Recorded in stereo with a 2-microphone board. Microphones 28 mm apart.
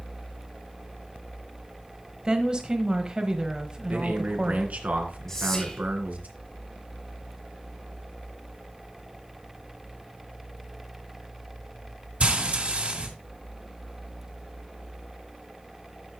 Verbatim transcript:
Then was King Mark heavy thereof, and then all Amory the court branched off and found See. that Byrne was...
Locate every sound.
2.2 s a woman speaking: 25° right (ahead or behind), 1.1 m
3.9 s a man speaking: 55° right (ahead or behind), 2.5 m
5.3 s whispering: 20° left (ahead or behind), 3.5 m
12.2 s frying: 45° right (ahead or behind), 2 m